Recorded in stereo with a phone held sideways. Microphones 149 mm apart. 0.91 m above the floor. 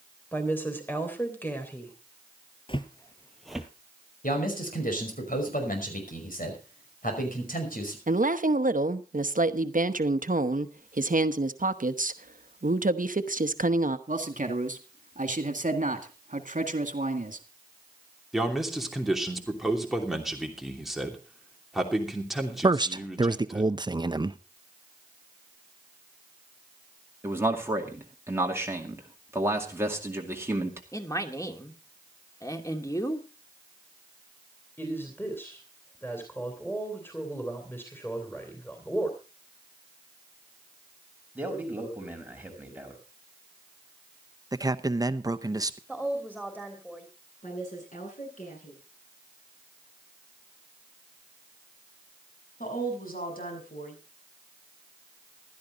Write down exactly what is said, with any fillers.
by Missus Alfred Gatty. The armistice conditions proposed by the Mensheviki, he said, have been contemptuous. And laughing a little, in a slightly bantering tone, his hands in his pockets, Rouletabille fixed his cunning eye. Well said, Caderousse. I should have said not. How treacherous wine is. The armistice conditions proposed by the Mensheviki, he said, have been contemptuously First, rejected. There was the old thing in him. It was not afraid, and not ashamed. The last vestige of the human... T in my name? And, and you? It is this that has caused all the trouble about Mister Shaw's writings on the war. The only local men I have no doubt. The captain then broke into speech. The old was all done for you. By Missus Alfred Gatty. The old was all done for you.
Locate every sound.
0.3 s a woman speaking: 15° left (ahead or behind), 4 m
2.7 s footsteps: 35° left (ahead or behind), 1.2 m; by 3.7 s 5° right (ahead or behind), 1.6 m
4.2 s a man speaking: 70° left (ahead or behind), 5.5 m
8.1 s a woman speaking: 65° right (ahead or behind), 1.0 m
14.1 s a man speaking: 60° right (ahead or behind), 2 m
18.3 s a man speaking: centre (ahead or behind), 3 m
22.6 s a man speaking: 30° right (ahead or behind), 0.6 m
27.2 s a man speaking: 15° right (ahead or behind), 2.5 m
30.9 s a man speaking: 20° left (ahead or behind), 2 m
34.8 s a man speaking: 15° left (ahead or behind), 3 m
41.4 s a man speaking: 10° right (ahead or behind), 5 m
44.5 s a man speaking: 25° right (ahead or behind), 0.8 m
45.9 s a woman speaking: 10° left (ahead or behind), 3 m
47.4 s a woman speaking: 60° left (ahead or behind), 10 m
52.6 s a woman speaking: 70° left (ahead or behind), 5.5 m